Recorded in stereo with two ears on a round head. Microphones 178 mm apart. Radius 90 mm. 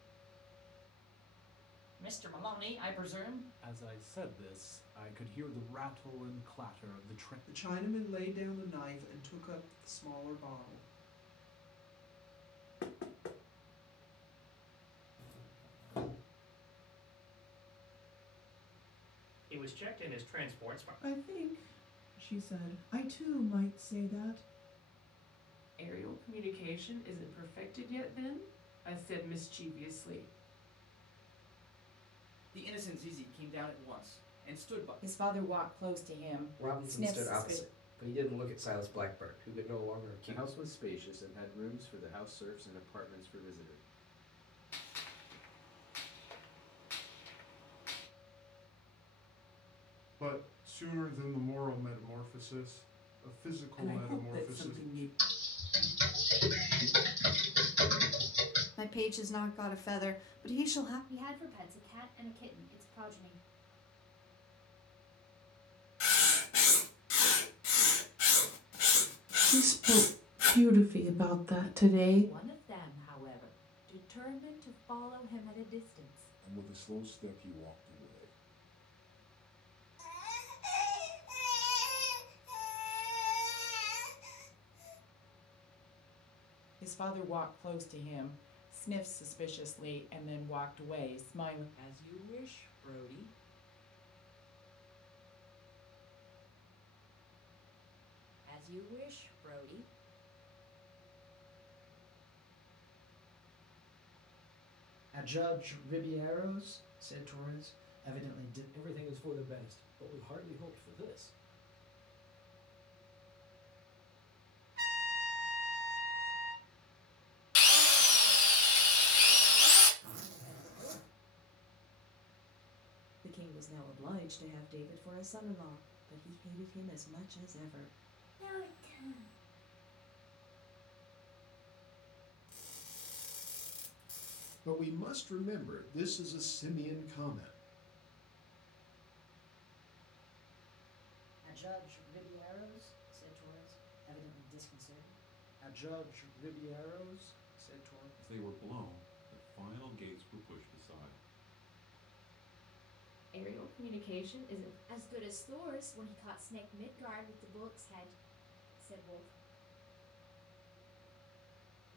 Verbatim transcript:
Mister Maloney, I presume? As I said this, I could hear the rattle and clatter of the train. The Chinaman laid down the knife and took up the smaller bottle. He was checked in his transport spot. I think, she said, I too might say that. Aerial communication isn't perfected yet, then? I said mischievously. The innocent Zizi came down at once and stood by. His father walked close to him. Robinson stood opposite, but he didn't look at Silas Blackburn, who could no longer accuse. The house was spacious and had rooms for the house serfs and apartments for visitors. But sooner than the moral metamorphosis, a physical and I metamorphosis. Hope that's My page has not got a feather, but he shall have. We had for pets a cat and a kitten, its progeny. He spoke beautifully about that today. One of them, however, determined to follow him at a distance. And with a slow step he walked away. His father walked close to him, sniffed suspiciously, and then walked away, smiling. As you wish, Brody. As you wish, Brody. At Judge Ribeiro's, said Torres, evidently did. Everything is for the best, but we hardly hoped for this. The king was now obliged to have David for a son-in-law, but he hated him as much as ever. No, but we must remember, this is a simian comment. At Judge Ribeiro's, said Torres, evidently disconcerted. At Judge Ribeiro's, said Torres. As they were blown, the final gates were pushed aside. Aerial communication isn't as good as Thor's when he caught Snake Midgard with the bullock's head, said Wolf.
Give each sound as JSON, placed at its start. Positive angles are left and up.
{"t": 2.0, "sound": "a man speaking", "side_deg": -25, "distance_m": 1.6}
{"t": 3.6, "sound": "a man speaking", "side_deg": -5, "distance_m": 0.6}
{"t": 7.5, "sound": "a woman speaking", "side_deg": 35, "distance_m": 1.0}
{"t": 12.8, "sound": "knocking", "side_deg": 55, "distance_m": 0.7}
{"t": 15.2, "sound": "a doorbell", "side_deg": 15, "distance_m": 0.8}
{"t": 19.5, "sound": "a man speaking", "side_deg": -25, "distance_m": 1.5}
{"t": 21.0, "sound": "a woman speaking", "side_deg": 10, "distance_m": 1.7}
{"t": 25.8, "sound": "a woman speaking", "side_deg": 40, "distance_m": 1.3}
{"t": 32.5, "sound": "a man speaking", "side_deg": -30, "distance_m": 1.1}
{"t": 35.0, "sound": "a woman speaking", "side_deg": -45, "distance_m": 0.8}
{"t": 36.6, "sound": "a man speaking", "side_deg": -40, "distance_m": 1.4}
{"t": 40.3, "sound": "a man speaking", "side_deg": -10, "distance_m": 0.8}
{"t": 44.7, "sound": "a gunshot", "side_deg": 10, "distance_m": 0.8}
{"t": 50.2, "sound": "a man speaking", "side_deg": -10, "distance_m": 1.1}
{"t": 53.8, "sound": "a woman speaking", "side_deg": 20, "distance_m": 1.3}
{"t": 55.2, "sound": "typing on a keyboard", "side_deg": -30, "distance_m": 1.6}
{"t": 58.8, "sound": "a woman speaking", "side_deg": 15, "distance_m": 0.6}
{"t": 61.1, "sound": "a woman speaking", "side_deg": -15, "distance_m": 1.1}
{"t": 66.0, "sound": "writing", "side_deg": 65, "distance_m": 0.9}
{"t": 69.5, "sound": "a woman speaking", "side_deg": -10, "distance_m": 0.8}
{"t": 72.3, "sound": "a woman speaking", "side_deg": 20, "distance_m": 1.1}
{"t": 76.4, "sound": "a man speaking", "side_deg": -25, "distance_m": 1.0}
{"t": 80.0, "sound": "a baby crying", "side_deg": 30, "distance_m": 0.9}
{"t": 86.8, "sound": "a woman speaking", "side_deg": 30, "distance_m": 0.6}
{"t": 91.8, "sound": "a woman speaking", "side_deg": 45, "distance_m": 0.9}
{"t": 98.5, "sound": "a woman speaking", "side_deg": -45, "distance_m": 0.6}
{"t": 105.1, "sound": "a man speaking", "side_deg": -40, "distance_m": 0.8}
{"t": 108.7, "sound": "a man speaking", "side_deg": -15, "distance_m": 1.2}
{"t": 114.8, "sound": "a trumpet", "side_deg": -50, "distance_m": 0.9}
{"t": 117.5, "sound": "a drill", "side_deg": 75, "distance_m": 0.5}
{"t": 120.0, "sound": "a zipper", "side_deg": -80, "distance_m": 1.0}
{"t": 123.2, "sound": "a woman speaking", "side_deg": -15, "distance_m": 0.6}
{"t": 128.4, "sound": "a child speaking", "side_deg": -70, "distance_m": 1.3}
{"t": 132.5, "sound": "crushing", "side_deg": 5, "distance_m": 1.0}
{"t": 134.7, "sound": "a man speaking", "side_deg": 30, "distance_m": 0.7}
{"t": 141.4, "sound": "a man speaking", "side_deg": -35, "distance_m": 1.1}
{"t": 145.6, "sound": "a man speaking", "side_deg": 10, "distance_m": 0.6}
{"t": 148.2, "sound": "a man speaking", "side_deg": -30, "distance_m": 0.9}
{"t": 153.3, "sound": "a woman speaking", "side_deg": 40, "distance_m": 0.8}
{"t": 154.9, "sound": "a woman speaking", "side_deg": -40, "distance_m": 1.2}